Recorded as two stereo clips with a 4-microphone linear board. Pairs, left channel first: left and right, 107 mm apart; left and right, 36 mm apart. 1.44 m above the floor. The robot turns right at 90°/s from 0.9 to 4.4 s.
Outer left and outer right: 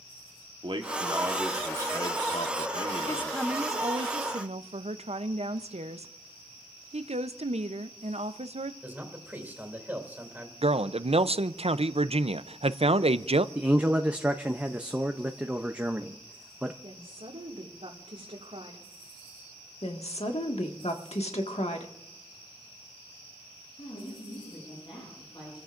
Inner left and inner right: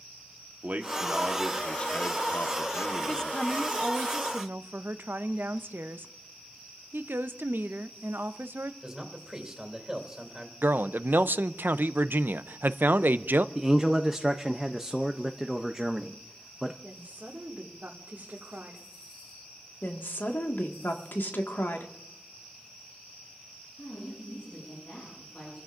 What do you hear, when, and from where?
0.6 s a man speaking: 55° right, 1.2 m; by 3.4 s 170° left, 1.2 m
3.1 s a woman speaking: 150° left, 0.7 m; by 8.7 s 90° right, 0.7 m
8.8 s a man speaking: 20° right (ahead or behind), 3 m
10.6 s a man speaking: 70° right (ahead or behind), 0.5 m
13.6 s a man speaking: 15° right (ahead or behind), 0.6 m
16.8 s a woman speaking: 80° right, 1.9 m
19.8 s a woman speaking: 85° left, 1.7 m
23.8 s a woman speaking: 50° left (ahead or behind), 7.5 m